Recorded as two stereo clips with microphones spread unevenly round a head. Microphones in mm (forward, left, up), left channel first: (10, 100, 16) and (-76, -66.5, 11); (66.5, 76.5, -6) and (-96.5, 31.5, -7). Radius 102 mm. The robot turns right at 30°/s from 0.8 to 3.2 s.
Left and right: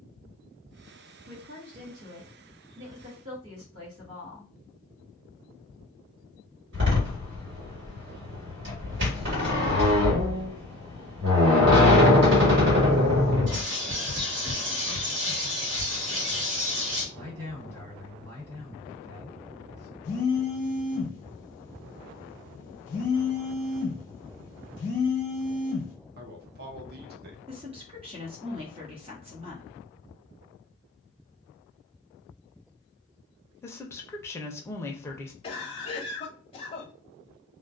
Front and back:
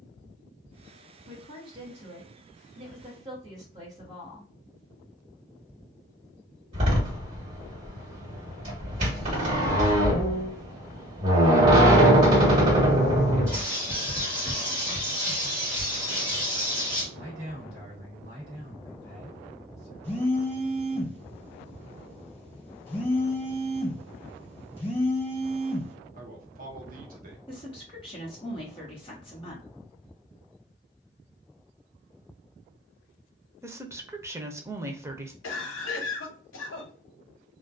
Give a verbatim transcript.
We plunged into it, and it was the filthiest place of all. Lie down, darling. Lie down, okay? I will follow thee today. The subscription is only thirty cents a month. The subscription is only thirty cents.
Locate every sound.
1.3 s a woman speaking: 155° right, 1.3 m; by 4.5 s 95° right, 1.3 m
6.7 s a door slam: 110° right, 1.6 m
13.5 s a bird: 95° right, 1.2 m
17.1 s a man speaking: 115° right, 1.6 m
20.0 s a phone buzzing: 50° left, 1.5 m
26.2 s a man speaking: 135° right, 0.6 m
27.5 s a woman speaking: 50° right, 0.8 m
33.6 s a woman speaking: 130° left, 0.6 m
35.4 s a cough: 5° right, 0.7 m